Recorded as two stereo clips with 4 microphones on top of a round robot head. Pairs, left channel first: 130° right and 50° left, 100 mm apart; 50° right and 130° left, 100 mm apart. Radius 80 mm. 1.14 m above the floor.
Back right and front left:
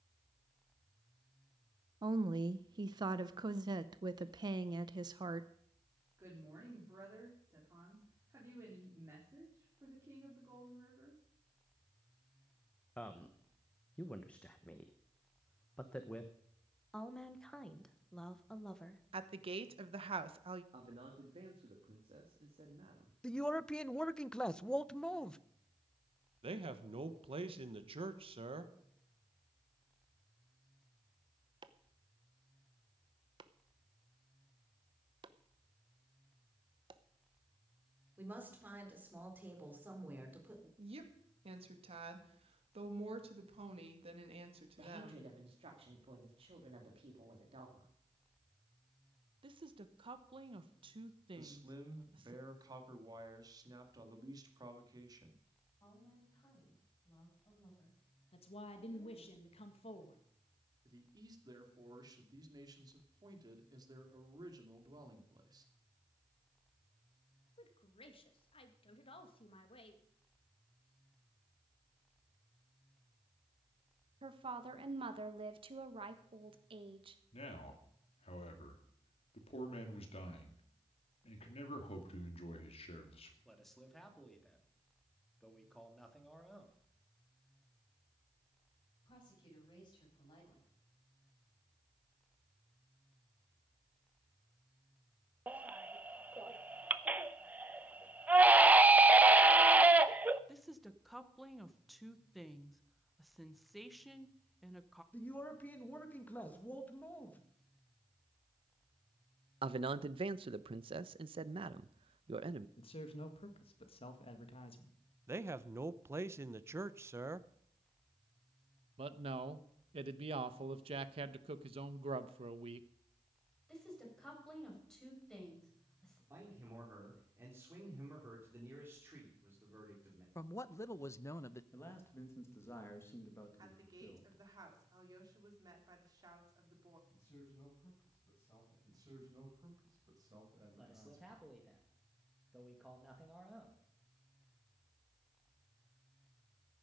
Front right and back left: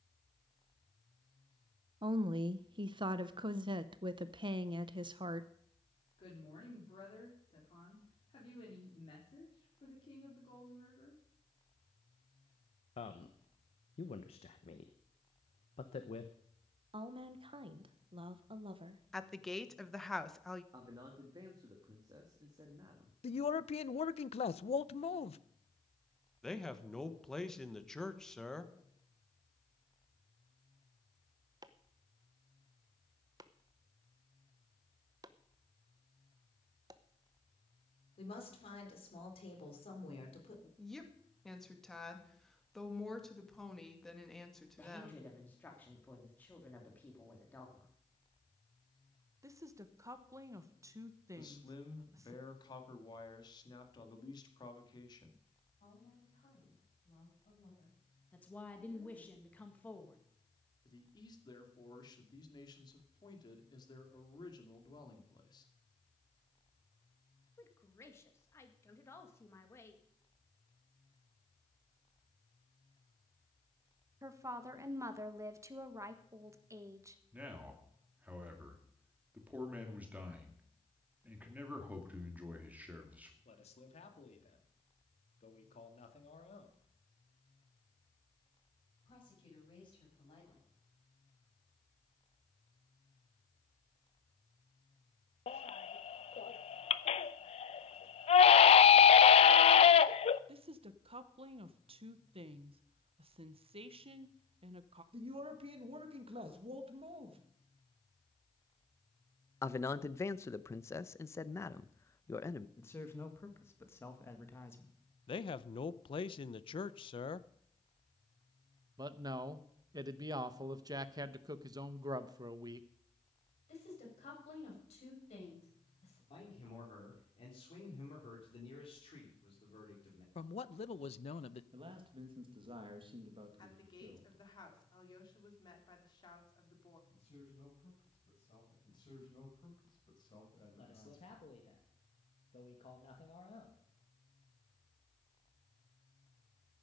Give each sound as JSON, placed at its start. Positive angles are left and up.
{"t": 2.0, "sound": "a woman speaking", "azimuth_deg": 95, "distance_m": 0.6}
{"t": 6.2, "sound": "a woman speaking", "azimuth_deg": -15, "distance_m": 3.5}
{"t": 13.0, "sound": "a man speaking", "azimuth_deg": -55, "distance_m": 1.0}
{"t": 16.9, "sound": "a woman speaking", "azimuth_deg": 145, "distance_m": 1.2}
{"t": 19.1, "sound": "a woman speaking", "azimuth_deg": 40, "distance_m": 1.2}
{"t": 20.7, "sound": "a man speaking", "azimuth_deg": 80, "distance_m": 1.8}
{"t": 23.2, "sound": "a man speaking", "azimuth_deg": -50, "distance_m": 0.6}
{"t": 26.4, "sound": "a man speaking", "azimuth_deg": 35, "distance_m": 1.4}
{"t": 31.6, "sound": "chopping", "azimuth_deg": 85, "distance_m": 0.9}
{"t": 38.2, "sound": "a woman speaking", "azimuth_deg": -25, "distance_m": 4.0}
{"t": 40.8, "sound": "a woman speaking", "azimuth_deg": 35, "distance_m": 2.5}
{"t": 44.8, "sound": "a woman speaking", "azimuth_deg": 25, "distance_m": 2.5}
{"t": 49.4, "sound": "a woman speaking", "azimuth_deg": 75, "distance_m": 1.3}
{"t": 51.4, "sound": "a man speaking", "azimuth_deg": 0, "distance_m": 2.0}
{"t": 55.8, "sound": "a woman speaking", "azimuth_deg": -75, "distance_m": 8.0}
{"t": 58.3, "sound": "a woman speaking", "azimuth_deg": -125, "distance_m": 1.7}
{"t": 60.9, "sound": "a man speaking", "azimuth_deg": 0, "distance_m": 2.5}
{"t": 67.6, "sound": "a woman speaking", "azimuth_deg": -110, "distance_m": 2.0}
{"t": 74.2, "sound": "a woman speaking", "azimuth_deg": 75, "distance_m": 1.6}
{"t": 77.3, "sound": "a man speaking", "azimuth_deg": -155, "distance_m": 2.5}
{"t": 83.5, "sound": "a man speaking", "azimuth_deg": -45, "distance_m": 2.5}
{"t": 89.0, "sound": "a woman speaking", "azimuth_deg": -90, "distance_m": 7.5}
{"t": 95.5, "sound": "a baby crying", "azimuth_deg": -25, "distance_m": 0.6}
{"t": 100.5, "sound": "a woman speaking", "azimuth_deg": 140, "distance_m": 1.0}
{"t": 105.1, "sound": "a man speaking", "azimuth_deg": 155, "distance_m": 1.8}
{"t": 109.6, "sound": "a man speaking", "azimuth_deg": 15, "distance_m": 0.7}
{"t": 112.8, "sound": "a man speaking", "azimuth_deg": -115, "distance_m": 1.9}
{"t": 115.3, "sound": "a man speaking", "azimuth_deg": -15, "distance_m": 0.6}
{"t": 119.0, "sound": "a man speaking", "azimuth_deg": 80, "distance_m": 0.8}
{"t": 123.7, "sound": "a woman speaking", "azimuth_deg": -50, "distance_m": 6.5}
{"t": 126.3, "sound": "a man speaking", "azimuth_deg": -20, "distance_m": 3.5}
{"t": 130.3, "sound": "a man speaking", "azimuth_deg": -70, "distance_m": 0.6}
{"t": 131.7, "sound": "a man speaking", "azimuth_deg": 165, "distance_m": 2.0}
{"t": 133.6, "sound": "a woman speaking", "azimuth_deg": -5, "distance_m": 3.5}
{"t": 137.1, "sound": "a man speaking", "azimuth_deg": -70, "distance_m": 9.5}
{"t": 138.8, "sound": "a man speaking", "azimuth_deg": -5, "distance_m": 5.5}
{"t": 140.8, "sound": "a man speaking", "azimuth_deg": -40, "distance_m": 2.0}